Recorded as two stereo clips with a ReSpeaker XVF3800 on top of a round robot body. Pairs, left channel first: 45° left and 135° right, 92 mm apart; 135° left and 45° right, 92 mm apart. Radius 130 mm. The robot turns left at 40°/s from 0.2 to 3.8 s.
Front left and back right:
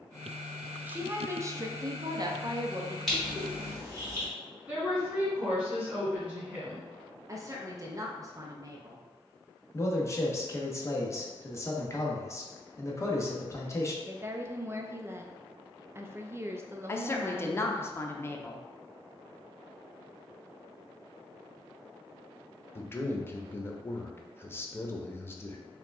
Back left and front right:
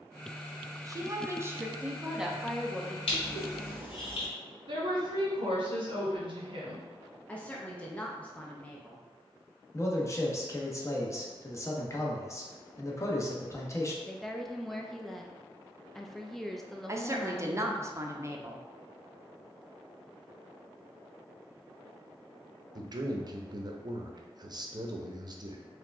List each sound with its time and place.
0.9 s a woman speaking: 70° right, 0.8 m; by 3.0 s 155° right, 0.8 m
3.1 s crushing: 130° left, 1.7 m; by 4.3 s 100° left, 1.7 m
4.7 s a woman speaking: 60° right, 1.5 m
7.3 s a woman speaking: 160° right, 0.7 m
9.7 s a man speaking: 90° left, 1.1 m
14.1 s a woman speaking: 140° right, 0.6 m
16.9 s a woman speaking: 5° right, 0.7 m
22.8 s a man speaking: 20° right, 0.8 m